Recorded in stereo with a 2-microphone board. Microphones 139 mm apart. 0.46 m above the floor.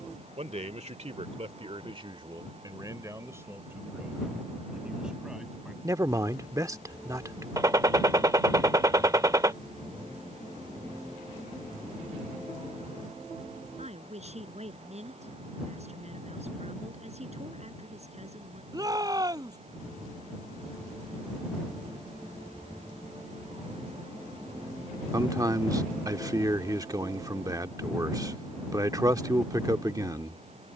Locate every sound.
0.4 s a man speaking: 50° right (ahead or behind); by 5.7 s 5° right (ahead or behind)
5.8 s a man speaking: 25° right (ahead or behind)
7.6 s a gunshot: 25° right (ahead or behind)
13.8 s a woman speaking: 50° right (ahead or behind)
18.7 s a shout: 25° right (ahead or behind)
25.1 s a man speaking: 25° right (ahead or behind)